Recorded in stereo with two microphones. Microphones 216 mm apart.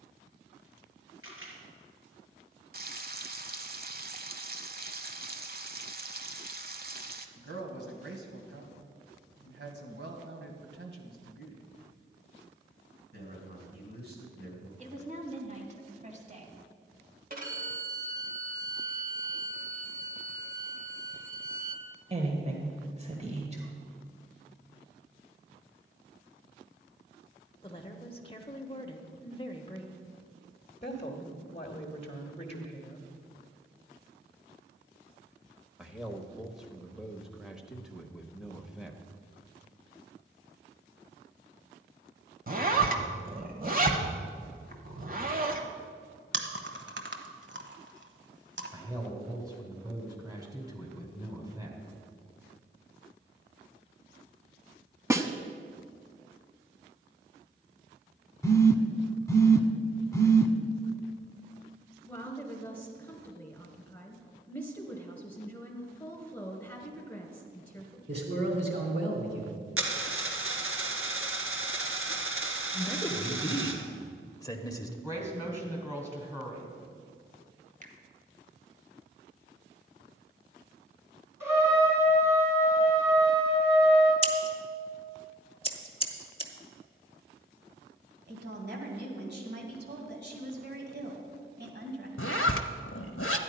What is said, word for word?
The girl was a graceful couple and had some well-founded pretensions to beauty. It was now midnight of the first day. Anything, said the angel. The letter was carefully worded and very brief. Bethel, lightly returned Richard Hare. A hail of bolts from the bows crashed into it with no effect. A hail of bolts from the bows crashed into it with no effect. While they were thus comfortably occupied, Mister Woodhouse was enjoying a full flow of happy regrets and tearful. This world has gone well with you. Never will be, said Missus Grace motioned the girls to hurry. A doll never knew when she might be told that she was very ill and undressed.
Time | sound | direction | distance
1.2 | a camera shutter | 75° right (ahead or behind) | 3.5 m
2.7 | frying | 45° right (ahead or behind) | 0.7 m
7.4 | a man speaking | 60° right (ahead or behind) | 2 m
13.1 | a man speaking | 50° right (ahead or behind) | 3.5 m
14.8 | a woman speaking | 35° right (ahead or behind) | 1.9 m
17.3 | a violin | 40° right (ahead or behind) | 1.7 m
22.1 | a woman speaking | 30° right (ahead or behind) | 1.2 m
27.6 | a woman speaking | 25° left (ahead or behind) | 0.9 m
30.8 | a woman speaking | 30° left (ahead or behind) | 1.3 m
35.8 | a man speaking | 5° right (ahead or behind) | 1.0 m
42.5 | a zipper | 40° right (ahead or behind) | 1.1 m
46.3 | chewing | 60° right (ahead or behind) | 1.0 m
48.7 | a man speaking | 15° right (ahead or behind) | 2 m
55.1 | a snare drum | 15° right (ahead or behind) | 0.8 m
58.4 | a phone buzzing | 15° left (ahead or behind) | 0.8 m
62.0 | a woman speaking | 10° left (ahead or behind) | 2.0 m
68.1 | a man speaking | 55° right (ahead or behind) | 3 m
69.8 | a dropped coin | 80° right | 1.6 m
72.7 | a man speaking | 15° left (ahead or behind) | 0.9 m
75.0 | a woman speaking | 15° right (ahead or behind) | 3 m
77.8 | a finger snap | 35° right (ahead or behind) | 1.1 m
81.4 | a trumpet | 10° right (ahead or behind) | 3 m
84.2 | scissors | 25° left (ahead or behind) | 1.0 m
88.3 | a woman speaking | 50° right (ahead or behind) | 2.5 m
92.2 | a zipper | 80° left | 0.9 m